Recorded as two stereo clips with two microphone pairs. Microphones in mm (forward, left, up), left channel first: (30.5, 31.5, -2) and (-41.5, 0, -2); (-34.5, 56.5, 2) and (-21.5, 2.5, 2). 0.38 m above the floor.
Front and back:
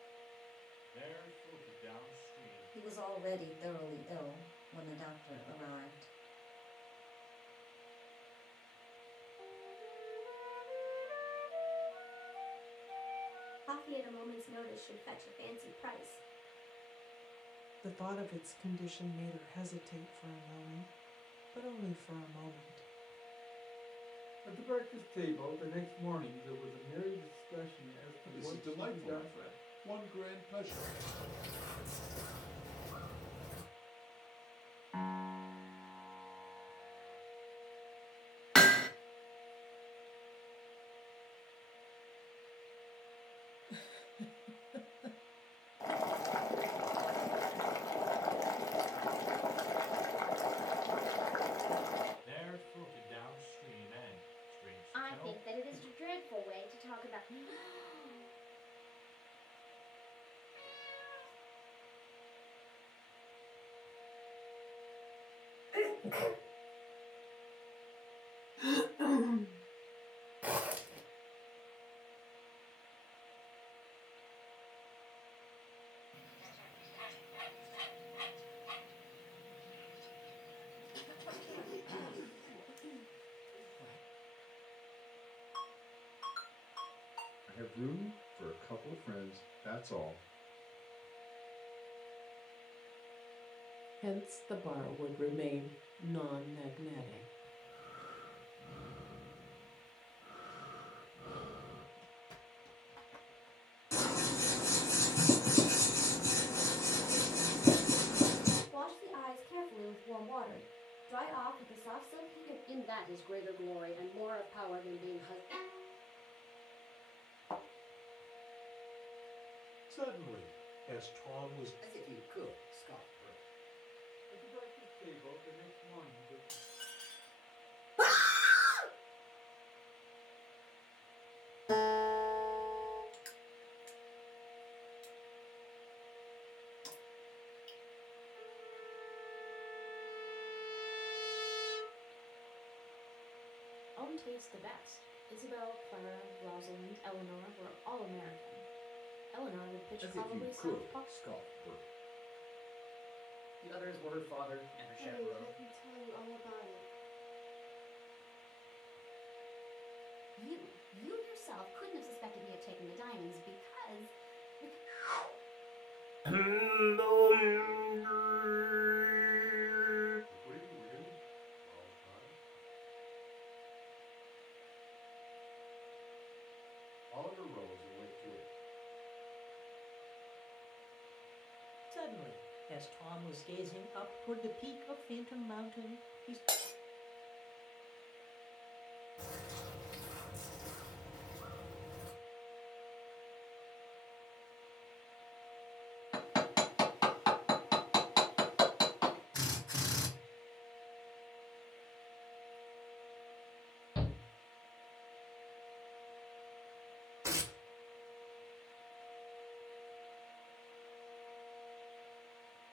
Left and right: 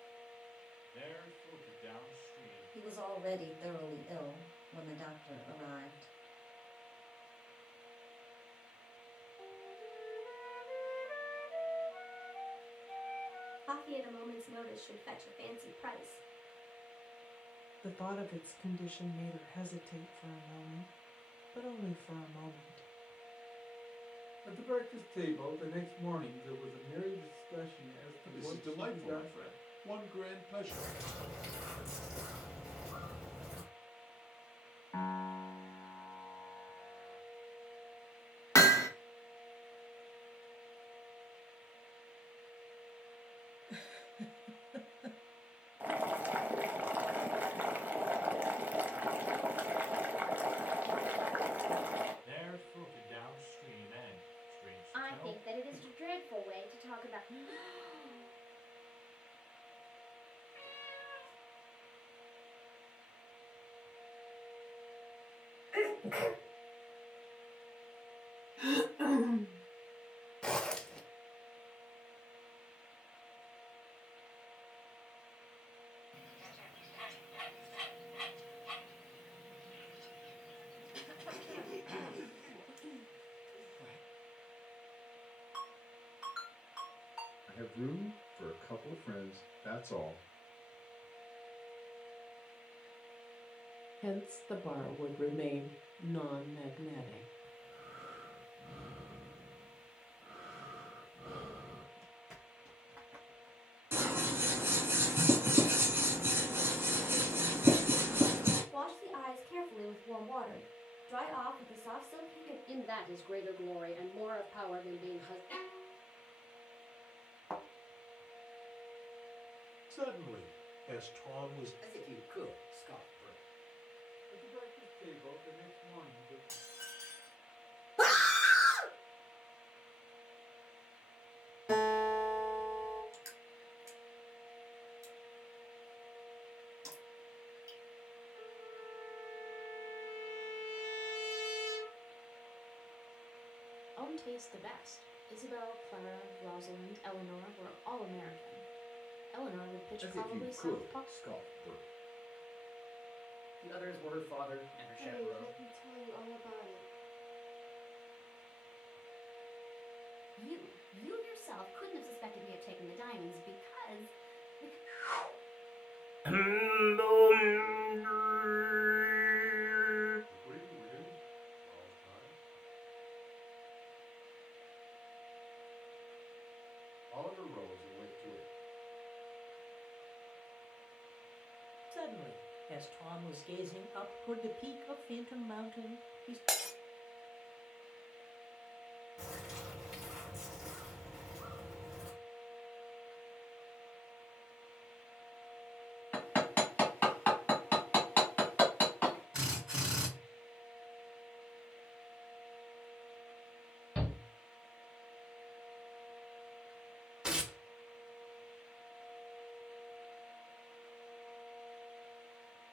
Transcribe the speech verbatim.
There floated downstream. He was already thoroughly ill when the doctor arrived. Coffee at a moment's notice should fetch a fancy price. The thought of its condition made her hesitate for a moment, but only for a moment. At the breakfast table the next morning, there was a merry discussion as to this what is delightful, my friend. One grand pleasure. There floated downstream and strange to I tell, think that it is a dreadful way to talk about. I have room for a couple of friends, that's all. Hence the bar would remain non-magnetic. Wash the eyes carefully with warm water. Dry off with a soft silk handkerchief. In that is greater glory and more of power than being husband. Suddenly, as Tom was... As if you could, scoffed Bert. At the breakfast table the next morning, the... Own taste the best. Isabel, Clara, Rosalind, Eleanor were all American. Eleanor would pitch As probably some puck. The others were her father and her chaperone. Hey, let me tell you all about it. You, you yourself couldn't have suspected me of taking the diamonds because... What are you doing all the time? Oliver rose and went to it. Suddenly, as Tom was gazing up toward the peak of Phantom Mountain, he...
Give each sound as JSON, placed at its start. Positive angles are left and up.
{"t": 0.9, "sound": "a man speaking", "azimuth_deg": 70, "distance_m": 1.4}
{"t": 2.7, "sound": "a woman speaking", "azimuth_deg": -15, "distance_m": 1.6}
{"t": 9.4, "sound": "a flute", "azimuth_deg": 165, "distance_m": 1.4}
{"t": 13.7, "sound": "a woman speaking", "azimuth_deg": -10, "distance_m": 1.9}
{"t": 17.8, "sound": "a woman speaking", "azimuth_deg": 120, "distance_m": 0.9}
{"t": 24.4, "sound": "a man speaking", "azimuth_deg": 55, "distance_m": 1.4}
{"t": 28.2, "sound": "a man speaking", "azimuth_deg": 30, "distance_m": 1.7}
{"t": 30.7, "sound": "a bird", "azimuth_deg": 0, "distance_m": 2.5}
{"t": 34.9, "sound": "a piano", "azimuth_deg": 125, "distance_m": 0.8}
{"t": 38.5, "sound": "hammering", "azimuth_deg": 105, "distance_m": 0.7}
{"t": 43.7, "sound": "a giggle", "azimuth_deg": 5, "distance_m": 0.6}
{"t": 45.8, "sound": "boiling", "azimuth_deg": -20, "distance_m": 0.6}
{"t": 52.2, "sound": "a man speaking", "azimuth_deg": -40, "distance_m": 2.5}
{"t": 54.9, "sound": "a woman speaking", "azimuth_deg": -35, "distance_m": 1.0}
{"t": 57.3, "sound": "a gasp", "azimuth_deg": -5, "distance_m": 0.8}
{"t": 60.5, "sound": "a cat meowing", "azimuth_deg": 60, "distance_m": 1.0}
{"t": 65.7, "sound": "a sneeze", "azimuth_deg": -5, "distance_m": 1.9}
{"t": 68.6, "sound": "throat clearing", "azimuth_deg": -10, "distance_m": 2.0}
{"t": 70.4, "sound": "a zipper", "azimuth_deg": 155, "distance_m": 0.6}
{"t": 76.1, "sound": "a bird", "azimuth_deg": 25, "distance_m": 1.2}
{"t": 80.8, "sound": "throat clearing", "azimuth_deg": 0, "distance_m": 0.7}
{"t": 85.5, "sound": "a ringtone", "azimuth_deg": 0, "distance_m": 3.0}
{"t": 87.5, "sound": "a man speaking", "azimuth_deg": 75, "distance_m": 1.8}
{"t": 94.0, "sound": "a woman speaking", "azimuth_deg": 110, "distance_m": 0.9}
{"t": 97.4, "sound": "breathing", "azimuth_deg": 10, "distance_m": 2.5}
{"t": 102.0, "sound": "footsteps", "azimuth_deg": 10, "distance_m": 1.5}
{"t": 103.9, "sound": "scissors", "azimuth_deg": -30, "distance_m": 1.0}
{"t": 108.7, "sound": "a woman speaking", "azimuth_deg": 20, "distance_m": 1.5}
{"t": 112.7, "sound": "a woman speaking", "azimuth_deg": 25, "distance_m": 2.0}
{"t": 115.5, "sound": "a violin", "azimuth_deg": 140, "distance_m": 0.7}
{"t": 117.5, "sound": "a thud", "azimuth_deg": 20, "distance_m": 1.3}
{"t": 119.9, "sound": "a man speaking", "azimuth_deg": -10, "distance_m": 2.5}
{"t": 121.8, "sound": "a man speaking", "azimuth_deg": -5, "distance_m": 3.0}
{"t": 124.3, "sound": "a man speaking", "azimuth_deg": -40, "distance_m": 1.4}
{"t": 126.5, "sound": "dishes clattering", "azimuth_deg": -55, "distance_m": 2.0}
{"t": 128.0, "sound": "a scream", "azimuth_deg": 180, "distance_m": 0.9}
{"t": 131.7, "sound": "a guitar", "azimuth_deg": -10, "distance_m": 2.5}
{"t": 133.1, "sound": "crushing", "azimuth_deg": -55, "distance_m": 2.0}
{"t": 138.3, "sound": "a trumpet", "azimuth_deg": -45, "distance_m": 2.5}
{"t": 144.0, "sound": "a woman speaking", "azimuth_deg": 165, "distance_m": 1.2}
{"t": 150.0, "sound": "a man speaking", "azimuth_deg": 65, "distance_m": 0.9}
{"t": 153.6, "sound": "a man speaking", "azimuth_deg": 85, "distance_m": 1.3}
{"t": 155.0, "sound": "a woman speaking", "azimuth_deg": -10, "distance_m": 3.0}
{"t": 160.4, "sound": "a woman speaking", "azimuth_deg": 60, "distance_m": 1.7}
{"t": 164.9, "sound": "a whoosh", "azimuth_deg": 50, "distance_m": 1.9}
{"t": 166.2, "sound": "singing", "azimuth_deg": -140, "distance_m": 0.5}
{"t": 170.3, "sound": "a man speaking", "azimuth_deg": -45, "distance_m": 2.5}
{"t": 177.1, "sound": "a man speaking", "azimuth_deg": -20, "distance_m": 2.5}
{"t": 181.9, "sound": "a man speaking", "azimuth_deg": -35, "distance_m": 0.8}
{"t": 186.5, "sound": "breaking glass", "azimuth_deg": -165, "distance_m": 0.6}
{"t": 189.2, "sound": "a bird", "azimuth_deg": 0, "distance_m": 3.0}
{"t": 196.1, "sound": "hammering", "azimuth_deg": 50, "distance_m": 1.5}
{"t": 199.3, "sound": "a drill", "azimuth_deg": 0, "distance_m": 2.5}
{"t": 203.9, "sound": "a shout", "azimuth_deg": 35, "distance_m": 2.0}
{"t": 207.2, "sound": "tearing paper", "azimuth_deg": -150, "distance_m": 0.8}